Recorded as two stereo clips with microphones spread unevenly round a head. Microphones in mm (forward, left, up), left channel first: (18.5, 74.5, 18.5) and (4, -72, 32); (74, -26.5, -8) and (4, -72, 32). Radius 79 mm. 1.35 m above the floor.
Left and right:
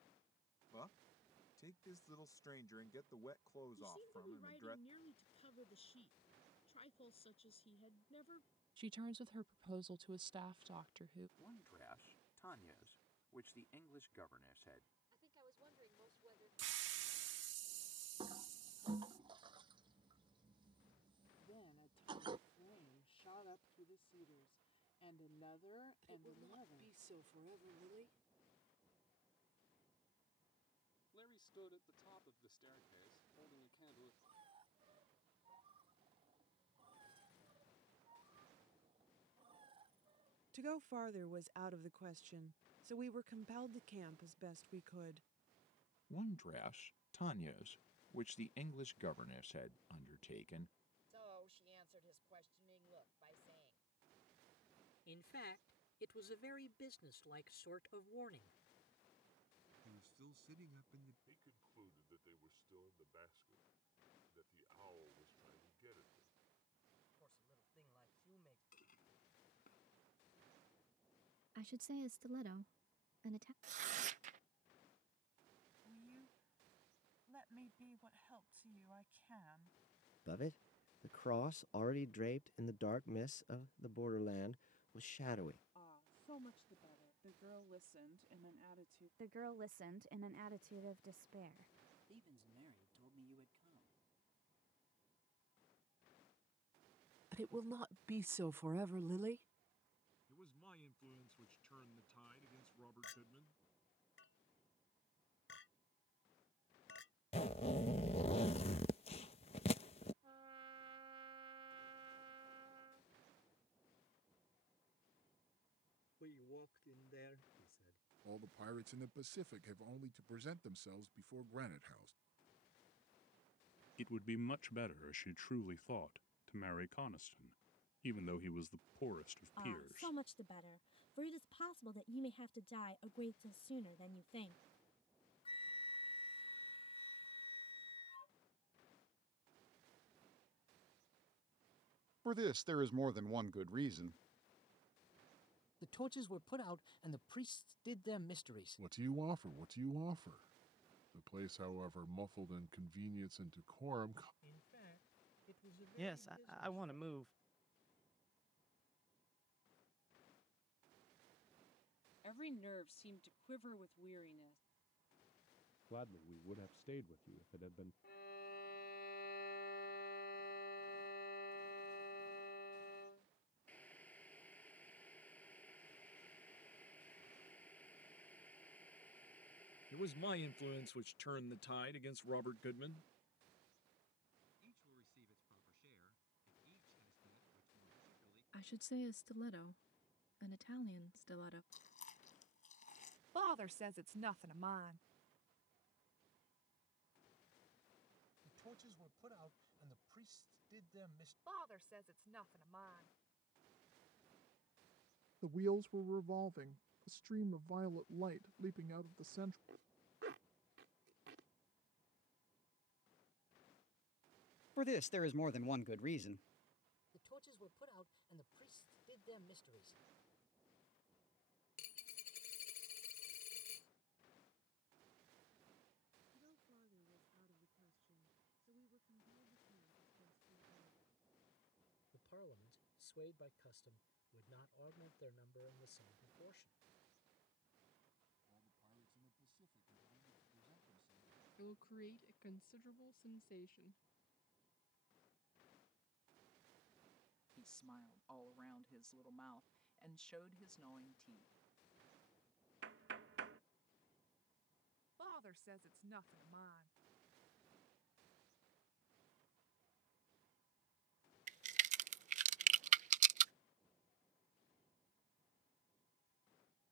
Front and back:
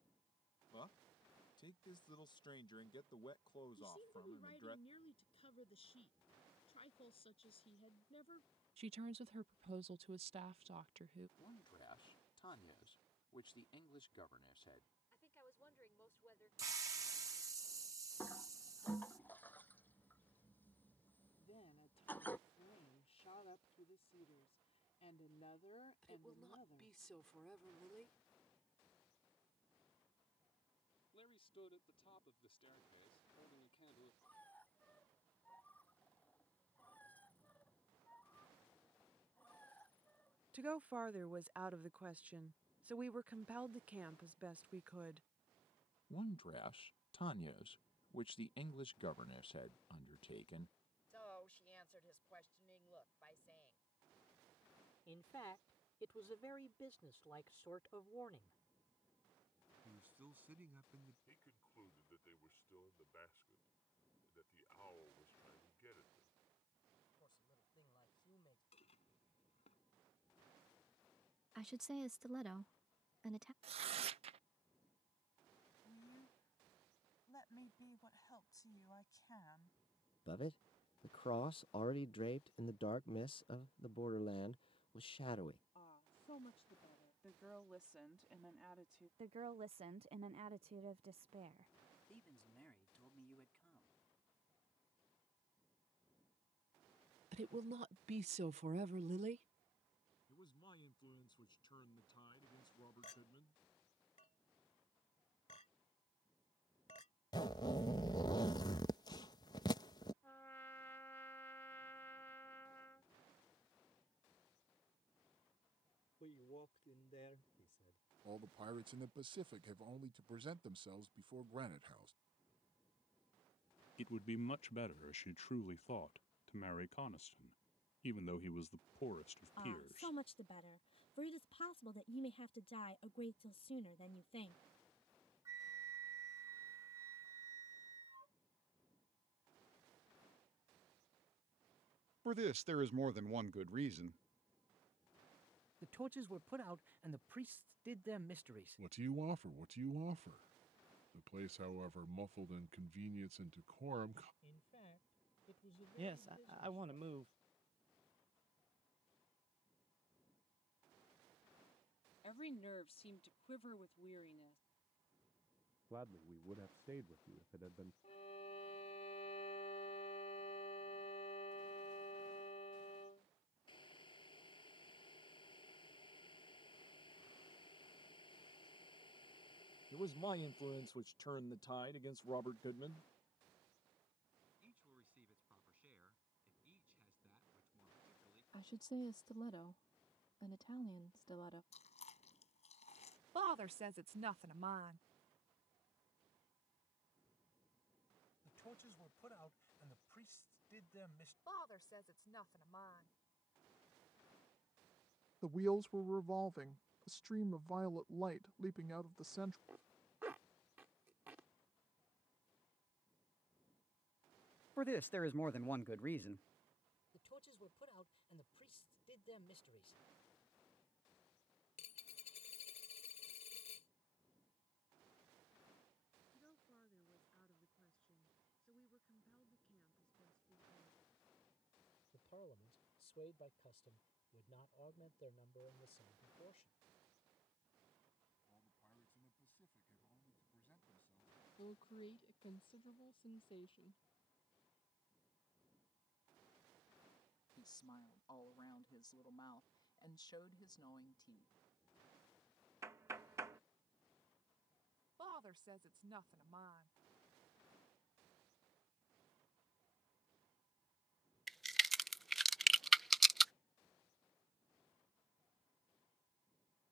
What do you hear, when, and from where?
0.7 s a man speaking: 20° left
3.8 s a woman speaking: 30° left
8.8 s a woman speaking: 155° right
11.4 s a man speaking: 10° left
15.1 s a woman speaking: 35° right
16.6 s a hiss: 100° right
18.2 s a toilet flushing: 35° right
21.4 s a woman speaking: 30° left
26.0 s a woman speaking: 55° right
31.1 s a man speaking: 25° left
34.2 s a squeak: 40° right
40.5 s a woman speaking: 60° right
46.1 s a man speaking: 40° left
51.1 s a woman speaking: 45° right
55.1 s a man speaking: 110° left
59.8 s a man speaking: 80° right
61.3 s a man speaking: 35° right
67.2 s a man speaking: straight ahead
68.7 s dishes clattering: 50° left
71.5 s a woman speaking: 65° right
73.6 s tearing paper: 130° right
75.8 s a woman speaking: 15° right
80.3 s a man speaking: 45° left
85.8 s a woman speaking: 30° left
87.2 s a woman speaking: 65° right
89.2 s a woman speaking: 130° right
92.1 s a man speaking: 45° right
97.3 s a woman speaking: 175° right
100.3 s a man speaking: straight ahead
103.0 s a clink: 90° left
107.3 s a zipper: 100° left
110.2 s a trumpet: 40° right
116.2 s a man speaking: 65° left
118.2 s a man speaking: 115° right
124.0 s a man speaking: 45° left
129.6 s a woman speaking: 30° left
135.4 s a flute: 135° left
142.2 s a man speaking: 155° right
145.8 s a man speaking: 115° left
148.8 s a man speaking: 160° right
154.4 s a man speaking: 60° left
156.0 s a man speaking: 175° left
162.2 s a woman speaking: 35° left
165.9 s a man speaking: 130° left
168.0 s a violin: 60° left
173.7 s boiling: 5° left
179.9 s a man speaking: 90° left
184.6 s a man speaking: 75° right
188.5 s a woman speaking: 95° left
191.7 s chewing: 45° left
193.3 s a woman speaking: 145° right
198.4 s a man speaking: 30° right
201.5 s a woman speaking: 15° right
205.4 s a woman speaking: 65° right
209.7 s a zipper: 85° right
214.8 s a man speaking: 75° left
217.1 s a man speaking: 25° left
221.8 s a dropped coin: 60° left
226.3 s a woman speaking: 45° right
232.1 s a man speaking: 75° left
238.5 s a man speaking: 40° right
241.6 s a woman speaking: 60° left
247.6 s a woman speaking: straight ahead
252.8 s knocking: 90° right
255.2 s a woman speaking: 120° right
261.5 s a crack: 55° right